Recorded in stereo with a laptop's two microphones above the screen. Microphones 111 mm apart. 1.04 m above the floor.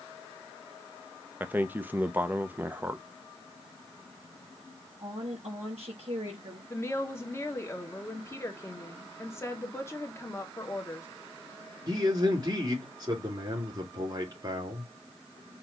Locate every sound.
1.4 s a man speaking: 15° right (ahead or behind), 0.6 m
5.0 s a woman speaking: 70° right (ahead or behind), 3.5 m
6.7 s a woman speaking: 25° left (ahead or behind), 0.9 m
11.9 s a man speaking: 40° right (ahead or behind), 3.5 m